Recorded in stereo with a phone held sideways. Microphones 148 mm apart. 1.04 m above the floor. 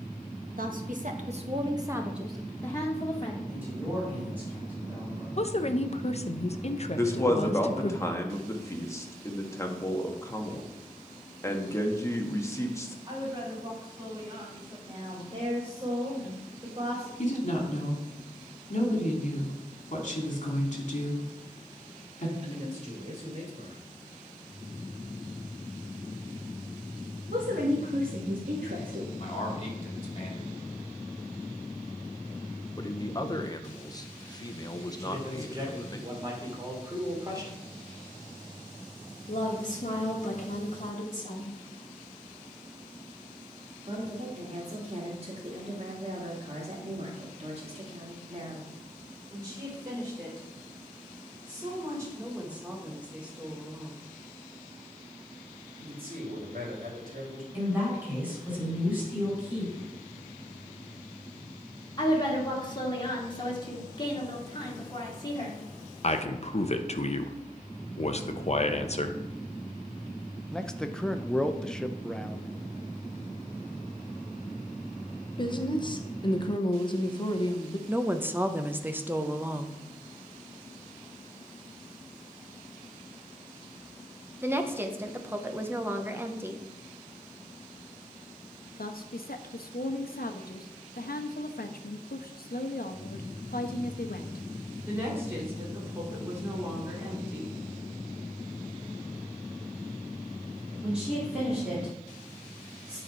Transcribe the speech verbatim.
Thus beset with swarming savages, the handful of friends. Into your hands, was there any person whose interest this was about the time of the feast in the temple of Kamo, and Genji receipts. I would rather walk slowly on. Now there's Soul, the boss. He did not know. Nobody knew what she was going to do. And against Julius or Victor. Was there any person who's interested? My arm ached in its man. But in the other animals, female was not subjected to what might be called cruel oppression. Love smiled like an unclouded sun. One minute, and Ansel Cannon took the Underground Railroad cars at Newmarket, Dorchester County, Maryland. When she had finished it, so much no one saw them as they stole along. You can see what the matter had a terrible. In that case, was a new steel key. I would rather walk slowly on so as to gain a little time before I see her. I can prove it to you, was the quiet answer. Next, the current whirled the ship round. Business, and the colonel was in authority. But no one saw them as they stole along. The next instant, the pulpit was no longer empty. Thus beset with swarming savages, the handful of Frenchmen pushed slowly onward, fighting as they went. The next instant, the pulpit was no longer empty. When she had finished it,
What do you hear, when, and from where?
0.6 s a woman speaking: 70° right (ahead or behind), 1.3 m; by 3.4 s 30° left (ahead or behind), 1.5 m
3.5 s a man speaking: 15° right (ahead or behind), 4 m
5.4 s a woman speaking: 45° left (ahead or behind), 0.6 m
7.0 s a man speaking: 20° left (ahead or behind), 1.3 m
13.1 s a woman speaking: 30° right (ahead or behind), 3.5 m
14.9 s a woman speaking: 25° right (ahead or behind), 3 m
17.2 s a woman speaking: 50° left (ahead or behind), 2.5 m
22.4 s a man speaking: 55° right (ahead or behind), 2.5 m
27.3 s a woman speaking: 75° right (ahead or behind), 1.6 m
29.2 s a man speaking: 40° left (ahead or behind), 2.5 m
32.8 s a man speaking: 25° left (ahead or behind), 0.8 m
35.0 s a man speaking: 25° right (ahead or behind), 2.5 m
39.3 s a woman speaking: 50° left (ahead or behind), 1.2 m
43.9 s a woman speaking: 45° right (ahead or behind), 2 m
49.3 s a woman speaking: 15° right (ahead or behind), 4 m
52.2 s a woman speaking: 10° right (ahead or behind), 2.5 m
55.8 s a man speaking: 75° right (ahead or behind), 3 m
57.5 s a woman speaking: 10° right (ahead or behind), 5 m
62.0 s a woman speaking: 30° left (ahead or behind), 2.5 m
66.0 s a man speaking: 45° left (ahead or behind), 0.8 m
70.5 s a man speaking: 5° left (ahead or behind), 0.6 m
75.4 s a woman speaking: 30° left (ahead or behind), 0.9 m
77.9 s a woman speaking: 15° right (ahead or behind), 0.7 m
84.4 s a woman speaking: 15° right (ahead or behind), 0.9 m
88.8 s a woman speaking: 85° left, 0.9 m
94.8 s a woman speaking: 15° right (ahead or behind), 2.5 m
100.8 s a woman speaking: 5° right (ahead or behind), 2.5 m